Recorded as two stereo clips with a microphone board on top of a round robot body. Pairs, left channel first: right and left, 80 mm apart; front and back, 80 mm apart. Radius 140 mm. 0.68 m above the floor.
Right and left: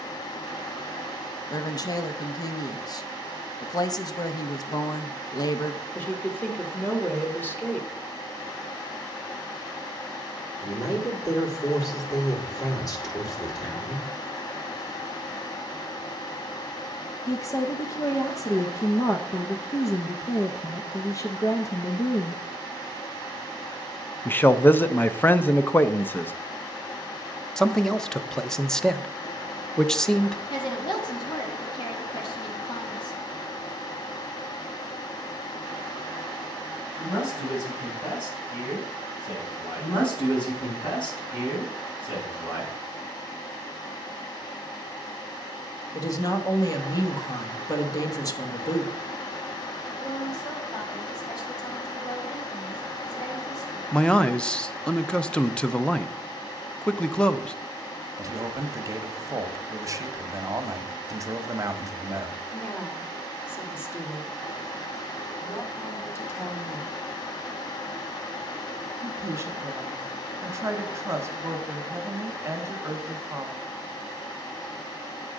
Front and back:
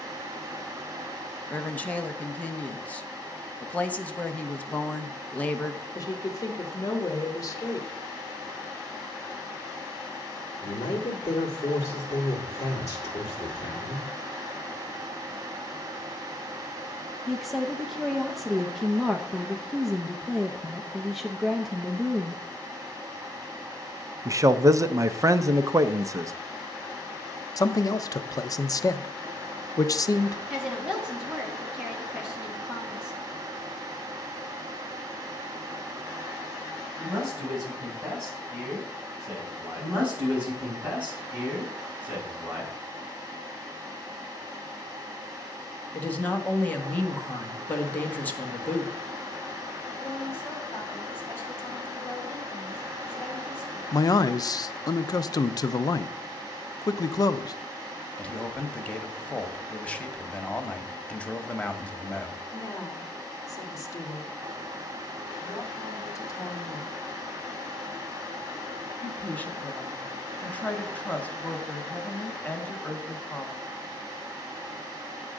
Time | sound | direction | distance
1.5 | a woman speaking | 70° right | 0.9 m
6.0 | a woman speaking | 30° right | 1.6 m
10.6 | a man speaking | 50° right | 2.5 m
17.3 | a woman speaking | 90° right | 0.9 m
24.2 | a man speaking | 150° right | 0.6 m
27.6 | a man speaking | 10° right | 0.7 m
30.5 | a woman speaking | 100° right | 2 m
37.0 | a man speaking | 125° right | 5.5 m
39.8 | a man speaking | 110° right | 5 m
45.9 | a woman speaking | 65° right | 1.4 m
50.0 | a woman speaking | 60° right | 2.5 m
53.9 | a man speaking | 15° right | 0.6 m
58.2 | a man speaking | 70° left | 1.1 m
62.5 | a woman speaking | 35° right | 1.7 m
69.0 | a woman speaking | 60° left | 1.2 m